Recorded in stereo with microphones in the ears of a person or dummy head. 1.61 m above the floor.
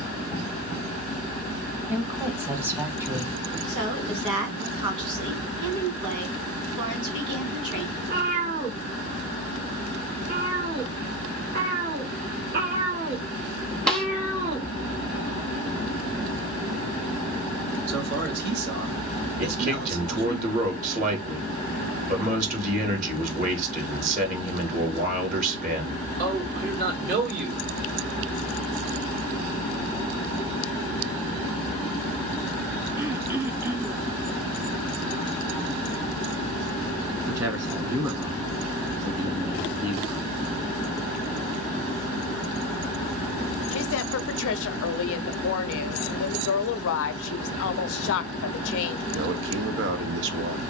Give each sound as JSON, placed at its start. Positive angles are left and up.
{"t": 1.9, "sound": "a woman speaking", "side_deg": -15, "distance_m": 0.9}
{"t": 3.7, "sound": "a woman speaking", "side_deg": -25, "distance_m": 1.5}
{"t": 8.0, "sound": "a cat meowing", "side_deg": -50, "distance_m": 1.4}
{"t": 13.9, "sound": "a snare drum", "side_deg": 5, "distance_m": 0.5}
{"t": 17.9, "sound": "a man speaking", "side_deg": -65, "distance_m": 1.7}
{"t": 19.4, "sound": "a man speaking", "side_deg": -45, "distance_m": 1.9}
{"t": 26.2, "sound": "a man speaking", "side_deg": -50, "distance_m": 2.0}
{"t": 33.0, "sound": "throat clearing", "side_deg": -10, "distance_m": 0.5}
{"t": 37.3, "sound": "a man speaking", "side_deg": -15, "distance_m": 1.5}
{"t": 43.7, "sound": "a woman speaking", "side_deg": 80, "distance_m": 0.6}
{"t": 49.1, "sound": "a man speaking", "side_deg": -70, "distance_m": 1.1}